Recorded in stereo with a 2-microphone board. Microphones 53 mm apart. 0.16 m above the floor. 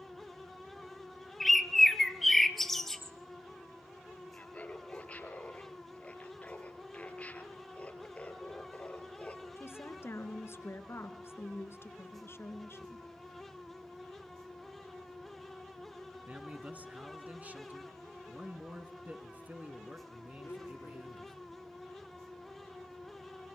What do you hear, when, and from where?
1.4 s a bird: 5° left (ahead or behind), 1.3 m
4.3 s laughter: 25° left (ahead or behind), 4 m
9.6 s a woman speaking: 55° left (ahead or behind), 2.5 m
16.3 s a man speaking: 30° right (ahead or behind), 2 m
20.4 s a blender: 60° left (ahead or behind), 10 m